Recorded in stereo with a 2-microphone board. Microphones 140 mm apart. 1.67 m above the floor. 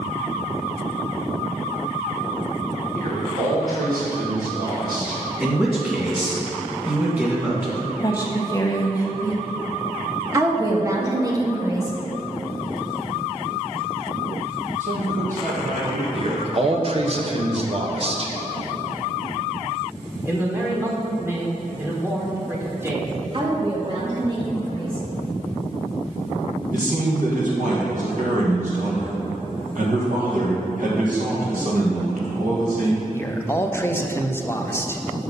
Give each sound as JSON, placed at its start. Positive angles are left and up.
{"t": 2.9, "sound": "a man speaking", "side_deg": -80, "distance_m": 2.5}
{"t": 5.4, "sound": "a man speaking", "side_deg": -10, "distance_m": 2.0}
{"t": 8.0, "sound": "a woman speaking", "side_deg": 25, "distance_m": 1.0}
{"t": 10.3, "sound": "a woman speaking", "side_deg": -25, "distance_m": 1.0}
{"t": 14.8, "sound": "a man speaking", "side_deg": -65, "distance_m": 1.4}
{"t": 16.1, "sound": "a man speaking", "side_deg": -45, "distance_m": 0.9}
{"t": 20.3, "sound": "a man speaking", "side_deg": -15, "distance_m": 1.3}
{"t": 23.3, "sound": "a woman speaking", "side_deg": -40, "distance_m": 1.6}
{"t": 26.7, "sound": "a man speaking", "side_deg": -65, "distance_m": 1.7}
{"t": 33.1, "sound": "a man speaking", "side_deg": 15, "distance_m": 0.5}